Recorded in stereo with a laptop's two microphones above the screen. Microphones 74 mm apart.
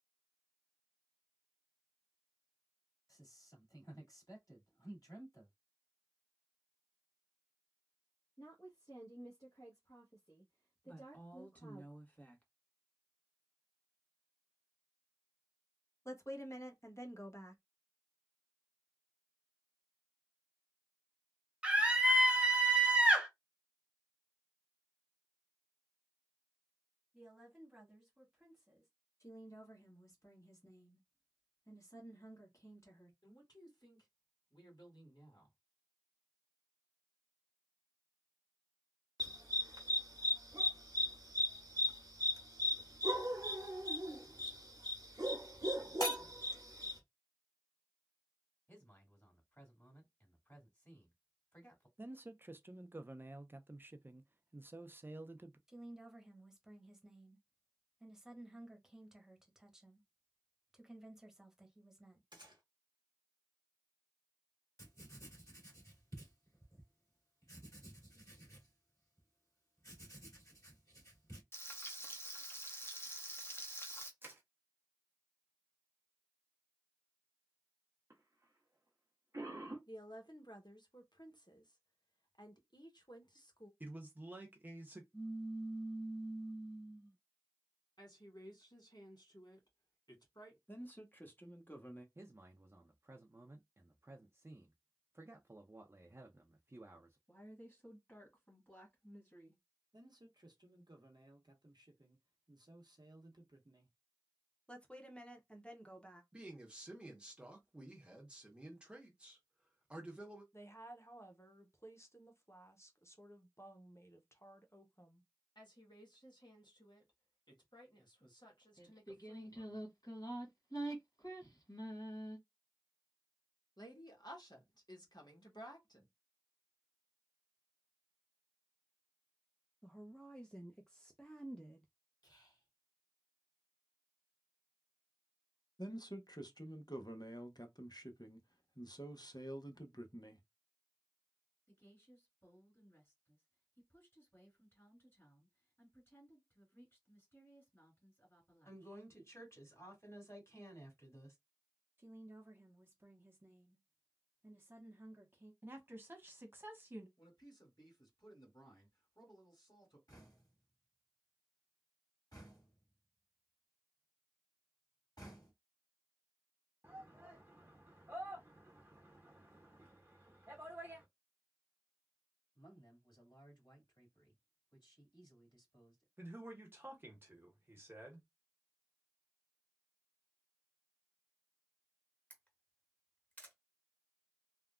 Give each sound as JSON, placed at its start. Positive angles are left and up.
{"t": 3.1, "sound": "a man speaking", "side_deg": 55, "distance_m": 2.0}
{"t": 8.4, "sound": "a woman speaking", "side_deg": 45, "distance_m": 1.0}
{"t": 10.8, "sound": "a woman speaking", "side_deg": 20, "distance_m": 1.9}
{"t": 16.1, "sound": "a woman speaking", "side_deg": 40, "distance_m": 0.9}
{"t": 21.6, "sound": "a scream", "side_deg": -15, "distance_m": 1.1}
{"t": 27.1, "sound": "a woman speaking", "side_deg": -5, "distance_m": 1.1}
{"t": 29.2, "sound": "a woman speaking", "side_deg": 45, "distance_m": 1.5}
{"t": 33.2, "sound": "a man speaking", "side_deg": 70, "distance_m": 2.0}
{"t": 39.2, "sound": "a dog barking", "side_deg": -60, "distance_m": 1.2}
{"t": 46.0, "sound": "breaking glass", "side_deg": 60, "distance_m": 2.0}
{"t": 48.7, "sound": "a man speaking", "side_deg": 35, "distance_m": 2.0}
{"t": 52.0, "sound": "a man speaking", "side_deg": -30, "distance_m": 0.5}
{"t": 55.7, "sound": "a woman speaking", "side_deg": -5, "distance_m": 1.1}
{"t": 62.3, "sound": "a gunshot", "side_deg": -90, "distance_m": 1.2}
{"t": 64.8, "sound": "writing", "side_deg": 45, "distance_m": 1.9}
{"t": 71.5, "sound": "frying", "side_deg": 35, "distance_m": 0.5}
{"t": 74.2, "sound": "crushing", "side_deg": -30, "distance_m": 0.7}
{"t": 78.1, "sound": "a cough", "side_deg": -45, "distance_m": 0.9}
{"t": 79.9, "sound": "a woman speaking", "side_deg": 75, "distance_m": 0.9}
{"t": 83.8, "sound": "a man speaking", "side_deg": -25, "distance_m": 0.5}
{"t": 85.1, "sound": "a pop", "side_deg": 55, "distance_m": 2.0}
{"t": 88.0, "sound": "a woman speaking", "side_deg": 65, "distance_m": 1.7}
{"t": 90.7, "sound": "a man speaking", "side_deg": 25, "distance_m": 1.1}
{"t": 92.2, "sound": "a man speaking", "side_deg": -35, "distance_m": 0.6}
{"t": 97.3, "sound": "a woman speaking", "side_deg": 20, "distance_m": 1.6}
{"t": 99.9, "sound": "a man speaking", "side_deg": -70, "distance_m": 1.0}
{"t": 104.7, "sound": "a woman speaking", "side_deg": 15, "distance_m": 0.6}
{"t": 106.3, "sound": "a man speaking", "side_deg": -15, "distance_m": 0.8}
{"t": 110.5, "sound": "a woman speaking", "side_deg": 40, "distance_m": 0.6}
{"t": 115.5, "sound": "a woman speaking", "side_deg": 80, "distance_m": 1.3}
{"t": 118.8, "sound": "singing", "side_deg": 55, "distance_m": 1.7}
{"t": 123.8, "sound": "a woman speaking", "side_deg": 65, "distance_m": 1.3}
{"t": 129.8, "sound": "a woman speaking", "side_deg": 10, "distance_m": 0.5}
{"t": 132.2, "sound": "whispering", "side_deg": 65, "distance_m": 1.4}
{"t": 135.8, "sound": "a man speaking", "side_deg": 65, "distance_m": 0.7}
{"t": 141.7, "sound": "a woman speaking", "side_deg": 30, "distance_m": 2.0}
{"t": 148.7, "sound": "a woman speaking", "side_deg": 40, "distance_m": 2.0}
{"t": 152.0, "sound": "a woman speaking", "side_deg": -25, "distance_m": 0.8}
{"t": 155.6, "sound": "a woman speaking", "side_deg": -30, "distance_m": 1.1}
{"t": 157.2, "sound": "a man speaking", "side_deg": 75, "distance_m": 2.0}
{"t": 160.1, "sound": "knocking", "side_deg": 65, "distance_m": 2.0}
{"t": 166.8, "sound": "a shout", "side_deg": -30, "distance_m": 0.8}
{"t": 172.6, "sound": "a man speaking", "side_deg": 70, "distance_m": 2.0}
{"t": 176.2, "sound": "a man speaking", "side_deg": -30, "distance_m": 0.9}
{"t": 182.3, "sound": "a camera shutter", "side_deg": 20, "distance_m": 0.9}